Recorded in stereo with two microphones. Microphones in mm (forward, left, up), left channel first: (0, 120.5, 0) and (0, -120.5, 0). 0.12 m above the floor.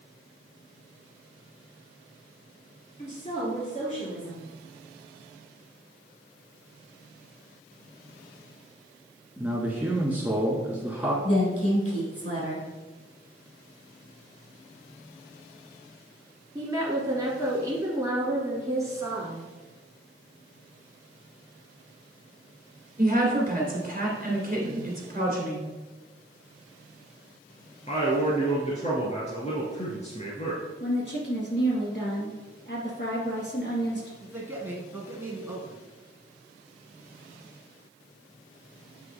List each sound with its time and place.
3.0 s a woman speaking: 30° left (ahead or behind), 1.9 m
9.4 s a man speaking: 5° right (ahead or behind), 1.2 m
11.2 s a woman speaking: 70° left (ahead or behind), 3 m
16.6 s a woman speaking: 15° right (ahead or behind), 1.4 m
23.0 s a woman speaking: 40° right (ahead or behind), 1.8 m
27.9 s a man speaking: 30° left (ahead or behind), 2.0 m
30.8 s a woman speaking: 45° left (ahead or behind), 2 m
34.2 s a man speaking: 10° right (ahead or behind), 1.3 m